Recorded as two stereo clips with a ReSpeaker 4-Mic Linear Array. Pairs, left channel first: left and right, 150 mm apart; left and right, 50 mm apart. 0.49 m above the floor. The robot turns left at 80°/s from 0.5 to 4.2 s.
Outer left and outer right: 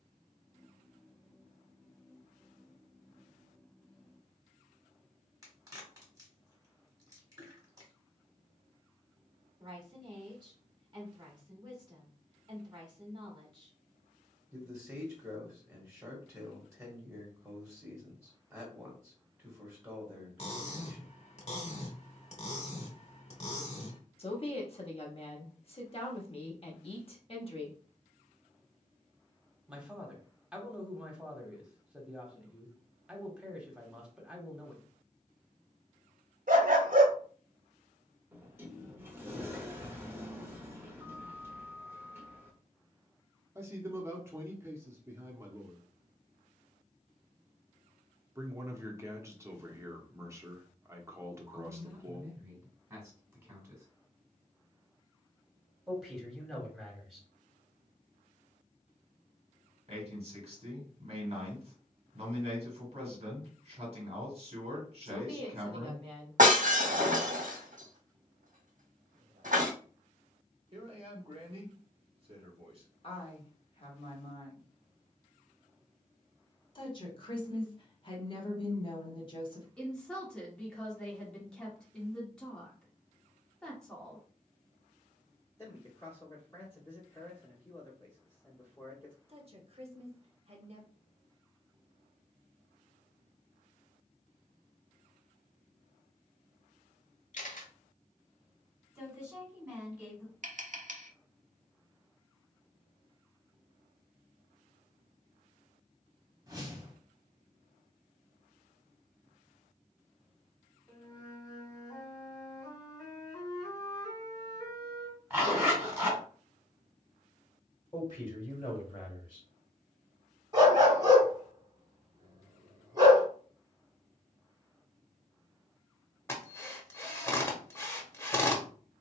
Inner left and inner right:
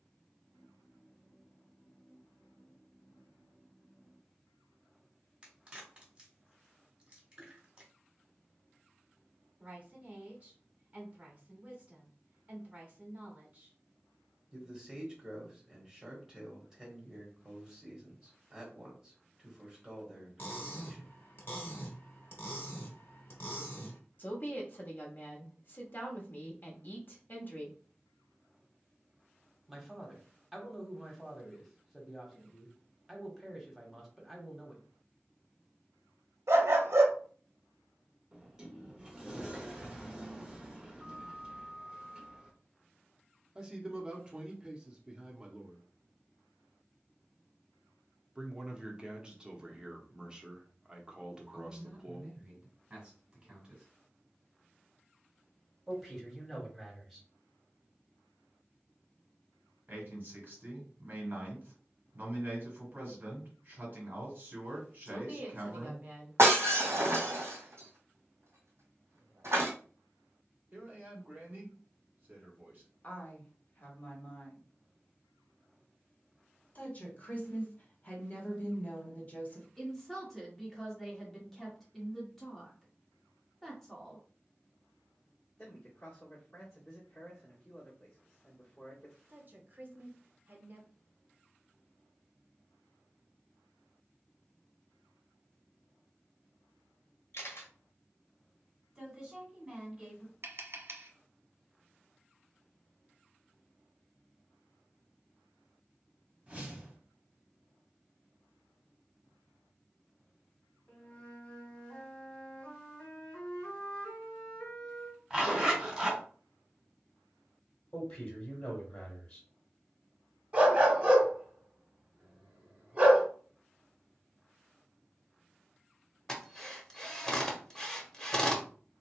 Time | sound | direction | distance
5.4 | a crack | 25° right (ahead or behind) | 1.9 m
9.6 | a woman speaking | 30° right (ahead or behind) | 1.4 m
14.5 | a man speaking | 10° right (ahead or behind) | 1.1 m
20.4 | cutlery clinking | 55° left (ahead or behind) | 1.0 m
24.2 | a woman speaking | 45° left (ahead or behind) | 0.9 m
29.7 | a man speaking | 5° right (ahead or behind) | 1.0 m
36.5 | a dog barking | 80° right | 0.6 m
38.3 | a sliding door | 15° right (ahead or behind) | 0.9 m
43.5 | a man speaking | 20° right (ahead or behind) | 0.7 m
48.4 | a man speaking | 20° right (ahead or behind) | 0.7 m
51.5 | a man speaking | 20° right (ahead or behind) | 1.8 m
55.9 | a man speaking | centre (ahead or behind) | 1.5 m
59.9 | a man speaking | 45° right (ahead or behind) | 1.9 m
65.0 | a woman speaking | 40° right (ahead or behind) | 1.3 m
66.4 | breaking glass | 70° right (ahead or behind) | 1.4 m
70.7 | a man speaking | 40° right (ahead or behind) | 1.7 m
73.0 | a woman speaking | 40° left (ahead or behind) | 1.1 m
76.8 | a woman speaking | 35° left (ahead or behind) | 1.1 m
79.8 | a woman speaking | 5° left (ahead or behind) | 0.9 m
85.6 | a man speaking | 25° left (ahead or behind) | 1.5 m
89.3 | a woman speaking | 45° right (ahead or behind) | 0.9 m
97.3 | a camera shutter | 70° left (ahead or behind) | 0.8 m
99.0 | a woman speaking | 20° right (ahead or behind) | 1.9 m
100.4 | tapping | 65° right (ahead or behind) | 0.5 m
106.5 | a whoosh | 25° right (ahead or behind) | 1.2 m
110.9 | a flute | 20° left (ahead or behind) | 1.3 m
115.3 | a zipper | 15° right (ahead or behind) | 1.9 m
117.9 | a man speaking | 30° left (ahead or behind) | 1.3 m
120.5 | a dog barking | 30° right (ahead or behind) | 1.4 m
126.3 | a drill | 20° left (ahead or behind) | 0.7 m